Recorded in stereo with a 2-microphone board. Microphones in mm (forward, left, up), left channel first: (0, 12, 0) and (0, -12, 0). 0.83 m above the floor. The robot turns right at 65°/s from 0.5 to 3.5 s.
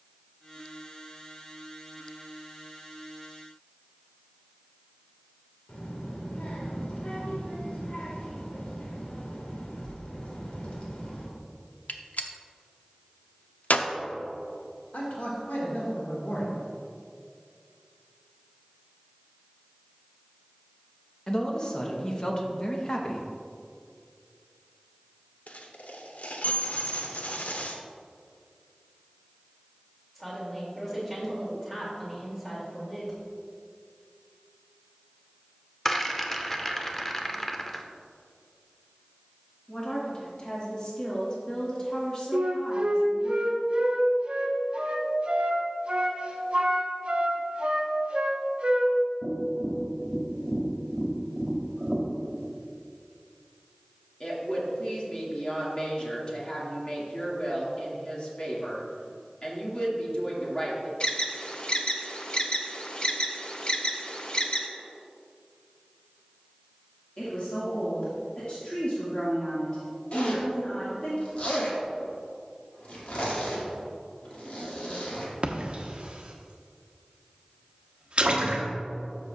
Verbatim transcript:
I've talked quite enough for good morning. And all of a sudden he felt very happy. Suddenly, there was a gentle little tap on the inside of the lid. What architect has the skill to build a tower so high as the lid? It would please me beyond measure to have you make your will in his favor, and you would be doing the right thing. It was so old that trees were growing on it, and it was on a thick...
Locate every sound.
5.7 s a child speaking: 65° left (ahead or behind), 1.9 m
11.9 s a gunshot: 75° left (ahead or behind), 0.6 m
14.9 s a man speaking: 75° left (ahead or behind), 1.8 m
21.3 s a man speaking: 35° left (ahead or behind), 0.9 m
25.5 s a dropped coin: 70° left (ahead or behind), 0.8 m
30.1 s a woman speaking: 5° left (ahead or behind), 2.5 m
35.9 s a rattle: 15° left (ahead or behind), 0.6 m
39.7 s a woman speaking: 40° left (ahead or behind), 1.8 m
42.3 s a flute: 50° right (ahead or behind), 1.1 m
49.2 s tapping: 15° right (ahead or behind), 2 m
54.2 s a woman speaking: 35° left (ahead or behind), 1.9 m
61.0 s an alarm: 45° left (ahead or behind), 0.7 m
67.2 s a woman speaking: 45° left (ahead or behind), 1.9 m
70.1 s a zipper: 60° left (ahead or behind), 2 m
75.4 s a splash: 40° right (ahead or behind), 0.9 m